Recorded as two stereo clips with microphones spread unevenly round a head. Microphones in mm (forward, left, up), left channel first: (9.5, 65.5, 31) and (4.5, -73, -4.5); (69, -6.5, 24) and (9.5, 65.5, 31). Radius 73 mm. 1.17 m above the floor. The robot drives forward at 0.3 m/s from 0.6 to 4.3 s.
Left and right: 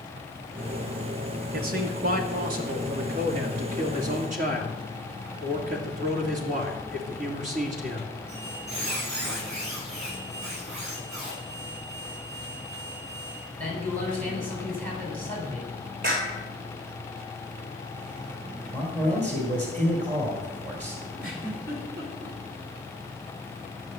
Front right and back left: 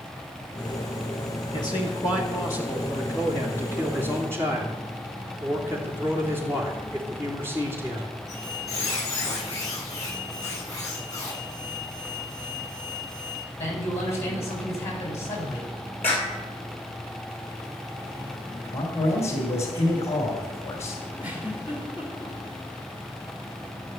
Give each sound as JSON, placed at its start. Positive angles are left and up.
{"t": 1.5, "sound": "a man speaking", "azimuth_deg": -110, "distance_m": 2.5}
{"t": 8.3, "sound": "a squeak", "azimuth_deg": -55, "distance_m": 9.5}
{"t": 13.6, "sound": "a man speaking", "azimuth_deg": -65, "distance_m": 8.5}
{"t": 16.0, "sound": "a clap", "azimuth_deg": -70, "distance_m": 5.5}
{"t": 18.7, "sound": "a man speaking", "azimuth_deg": -50, "distance_m": 3.5}
{"t": 21.2, "sound": "a giggle", "azimuth_deg": -110, "distance_m": 4.5}